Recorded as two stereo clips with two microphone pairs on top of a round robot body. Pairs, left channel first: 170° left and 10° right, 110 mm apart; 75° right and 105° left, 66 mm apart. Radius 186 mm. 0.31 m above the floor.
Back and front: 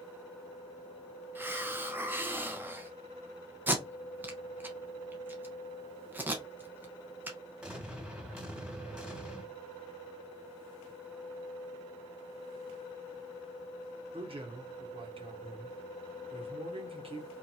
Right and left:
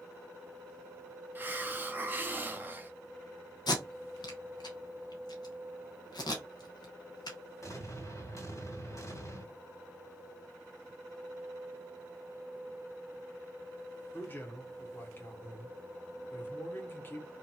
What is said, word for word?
Who general, replied Calhoun, but if Morgan can keep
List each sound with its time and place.
1.4 s a hiss: 55° left, 0.9 m
3.7 s tape being pulled: 85° right, 0.7 m
7.6 s an explosion: 90° right, 2 m
14.1 s a man speaking: 25° right, 1.5 m